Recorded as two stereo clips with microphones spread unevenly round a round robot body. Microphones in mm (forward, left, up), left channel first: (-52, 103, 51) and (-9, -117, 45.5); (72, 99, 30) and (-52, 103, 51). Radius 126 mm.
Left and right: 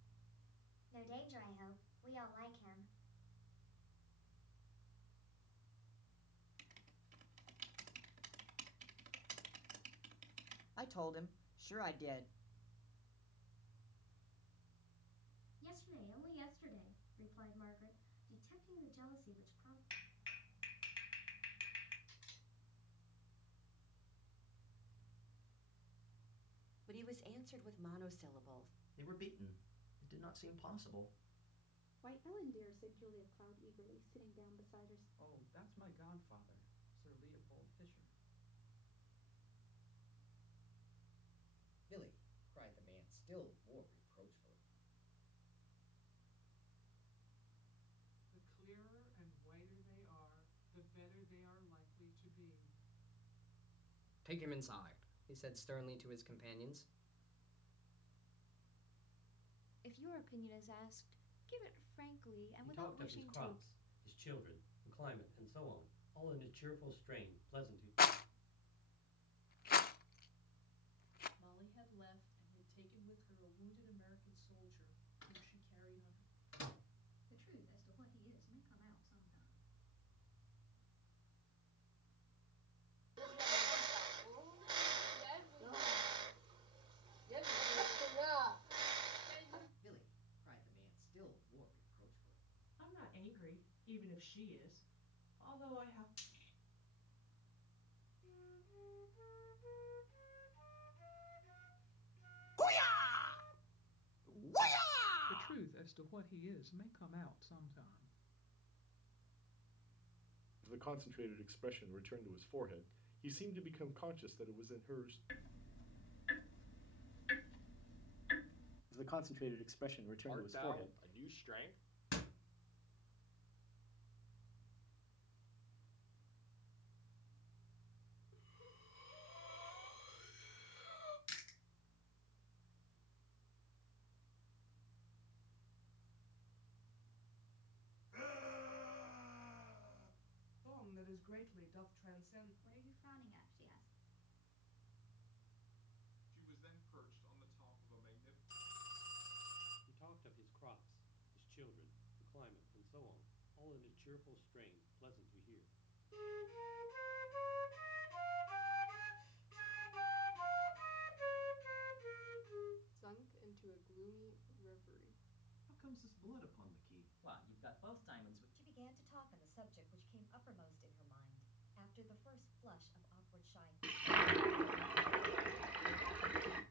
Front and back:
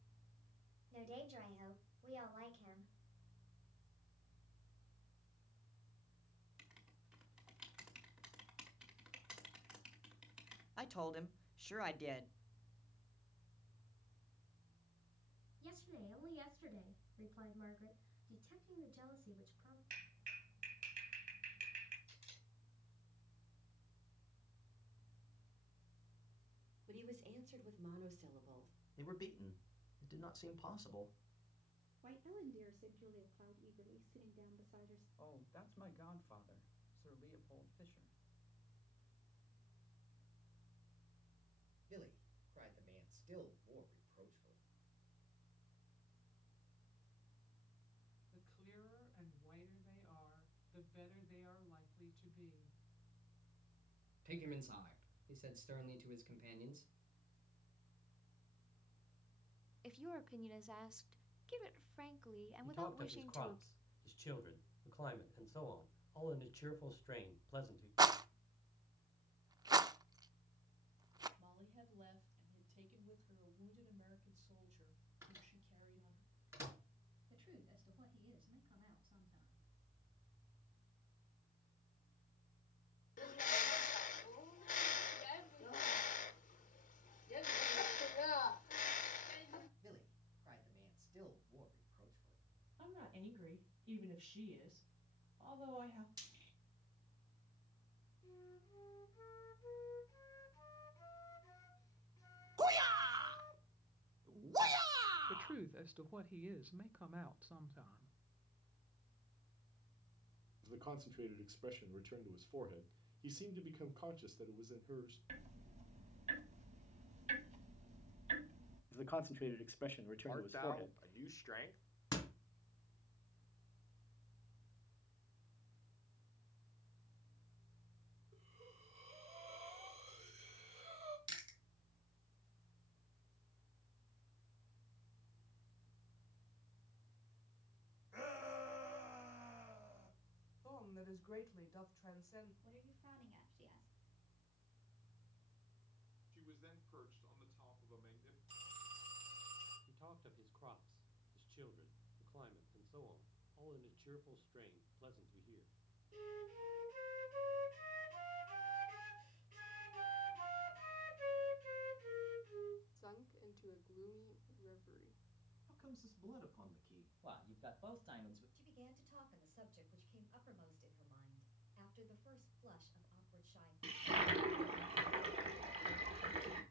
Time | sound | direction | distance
0.9 | a woman speaking | 140° left | 3 m
6.6 | writing | 90° right | 1.0 m
10.8 | a man speaking | 55° left | 0.7 m
15.6 | a woman speaking | 125° left | 5 m
19.9 | a clap | 170° left | 2.5 m
22.1 | a camera shutter | 140° left | 4.5 m
26.9 | a woman speaking | 170° right | 1.4 m
29.0 | a man speaking | 45° left | 2.0 m
32.0 | a woman speaking | 170° left | 1.2 m
35.2 | a man speaking | 65° left | 2.5 m
41.9 | a man speaking | 165° left | 2.5 m
48.3 | a woman speaking | 85° left | 3 m
54.2 | a man speaking | 170° right | 1.5 m
59.8 | a woman speaking | 85° left | 0.9 m
62.6 | a man speaking | 55° left | 2 m
68.0 | a rattle | 120° left | 0.5 m
71.4 | a woman speaking | 145° left | 2.5 m
75.2 | a microwave | 110° left | 4.5 m
77.3 | a woman speaking | 130° left | 4.5 m
83.2 | a bird | 5° right | 0.7 m
89.8 | a man speaking | 115° left | 4 m
92.8 | a woman speaking | 130° left | 3 m
96.2 | frying | 115° left | 3.5 m
98.2 | a flute | 45° left | 1.2 m
102.6 | a shout | 155° left | 0.7 m
105.3 | a woman speaking | 95° left | 0.9 m
110.6 | a man speaking | 155° right | 1.1 m
115.3 | ticking | 145° left | 1.0 m
118.9 | a man speaking | 35° left | 0.9 m
120.3 | a man speaking | 40° left | 0.9 m
122.1 | a door slam | 60° left | 3 m
128.3 | breathing | 140° left | 1.8 m
131.3 | chewing | 120° left | 2.0 m
138.1 | a shout | 105° left | 4 m
140.6 | a woman speaking | 55° left | 2.5 m
142.6 | a woman speaking | 145° left | 3.5 m
146.3 | a man speaking | 100° left | 4.5 m
148.5 | a phone ringing | 130° left | 4 m
149.9 | a man speaking | 135° left | 1.2 m
156.1 | a flute | 175° left | 2.5 m
163.0 | a woman speaking | 30° left | 1.2 m
165.7 | a man speaking | 115° left | 4.5 m
167.2 | a man speaking | 125° left | 3 m
168.6 | a woman speaking | 160° left | 2.5 m
173.8 | a toilet flushing | 160° right | 1.6 m